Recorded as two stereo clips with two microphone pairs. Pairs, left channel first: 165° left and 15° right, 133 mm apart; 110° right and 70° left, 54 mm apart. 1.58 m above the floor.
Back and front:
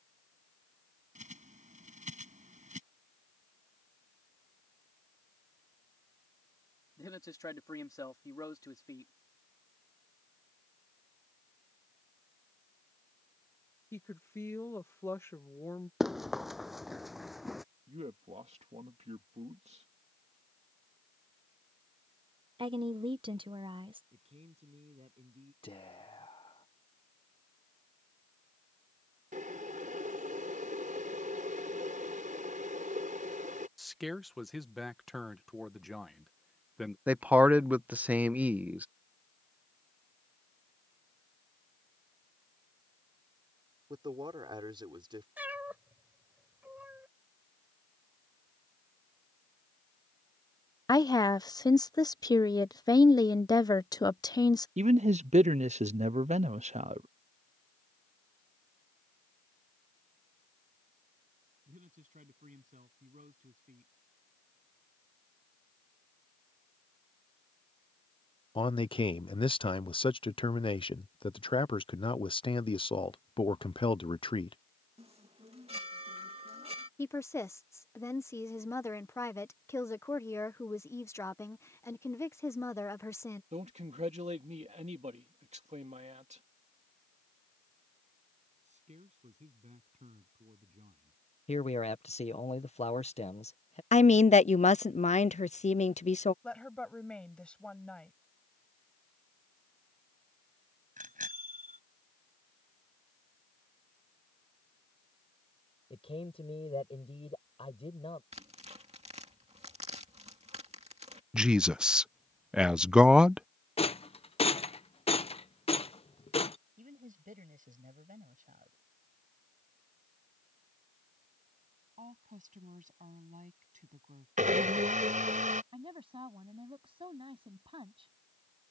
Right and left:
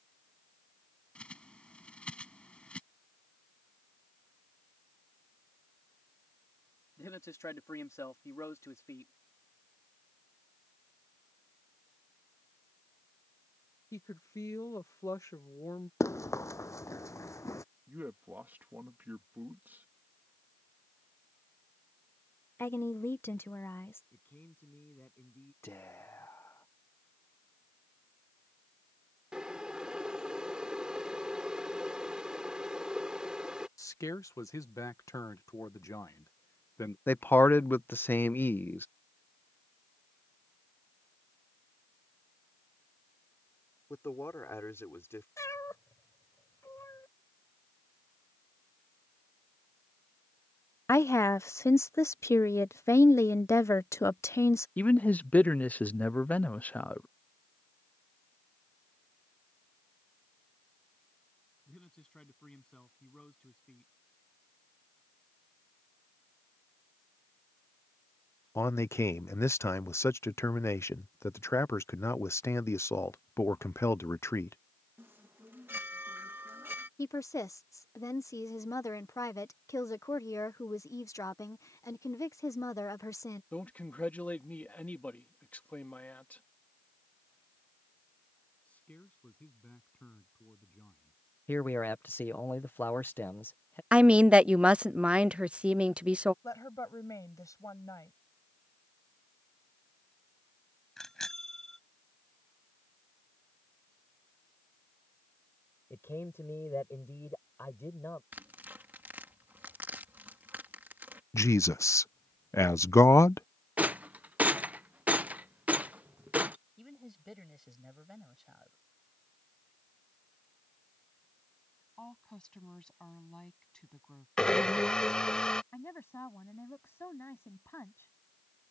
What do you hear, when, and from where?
1.1 s a bird: 40° right
7.0 s a man speaking: 135° right
13.9 s a woman speaking: 125° right
16.0 s running footsteps: 105° right
17.9 s a man speaking: 15° left
22.6 s a woman speaking: 70° right
24.1 s a man speaking: 55° right
25.6 s whispering: 150° right
29.3 s boiling: 5° right
33.8 s a man speaking: 105° right
37.1 s a man speaking: 90° right
43.9 s a man speaking: 70° right
45.4 s a cat meowing: 95° right
50.9 s a woman speaking: 135° right
54.8 s a man speaking: 50° right
61.7 s a man speaking: 30° right
68.5 s a man speaking: 145° right
75.0 s a chime: 25° left
77.0 s a woman speaking: 125° right
83.5 s a man speaking: 50° right
88.7 s a man speaking: 50° right
91.5 s a man speaking: 160° right
93.9 s a woman speaking: 140° left
96.4 s a woman speaking: 115° right
101.0 s a bicycle bell: 30° right
105.9 s a man speaking: 150° right
108.3 s tearing paper: 15° left
111.3 s a man speaking: 100° right
113.8 s a rattle: 130° left
116.8 s a man speaking: 15° right
122.0 s a woman speaking: 35° right
124.4 s a blender: 35° right
125.7 s a woman speaking: 65° right